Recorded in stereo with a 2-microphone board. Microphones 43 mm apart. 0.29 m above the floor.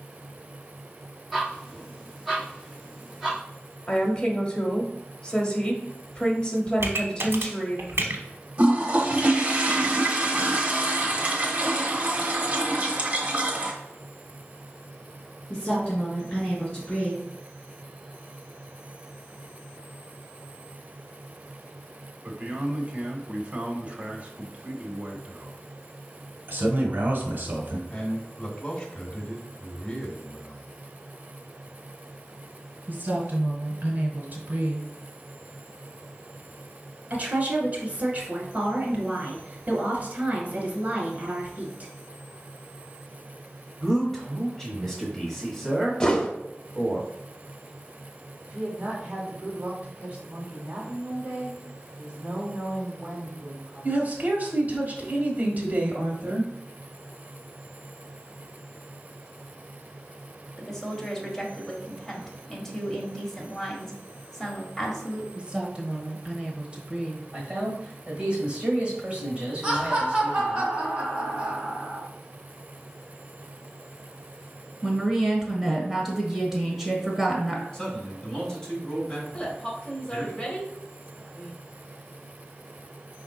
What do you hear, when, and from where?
1.3 s ticking: centre (ahead or behind), 2.5 m
3.9 s a woman speaking: 25° left (ahead or behind), 1.0 m
6.8 s a pop: 70° right (ahead or behind), 0.7 m
8.6 s a toilet flushing: 35° right (ahead or behind), 0.8 m
15.5 s a woman speaking: 15° left (ahead or behind), 2.5 m
22.2 s a man speaking: 30° right (ahead or behind), 1.1 m
26.5 s a man speaking: 50° right (ahead or behind), 1.5 m
27.9 s a man speaking: 20° left (ahead or behind), 1.2 m
32.9 s a woman speaking: 50° right (ahead or behind), 1.6 m
37.1 s a woman speaking: 40° right (ahead or behind), 1.5 m
43.8 s a man speaking: 10° left (ahead or behind), 1.1 m
46.0 s a whoosh: 15° left (ahead or behind), 0.7 m
48.5 s a woman speaking: 20° right (ahead or behind), 1.9 m
53.8 s a woman speaking: 40° right (ahead or behind), 1.3 m
60.6 s a woman speaking: 10° left (ahead or behind), 1.2 m
65.3 s a woman speaking: 25° right (ahead or behind), 1.0 m
67.3 s a man speaking: 25° right (ahead or behind), 1.6 m
69.6 s laughter: 15° right (ahead or behind), 2.0 m
74.8 s a woman speaking: 10° right (ahead or behind), 1.2 m
77.7 s a man speaking: 15° left (ahead or behind), 2 m
79.3 s a woman speaking: 25° left (ahead or behind), 1.5 m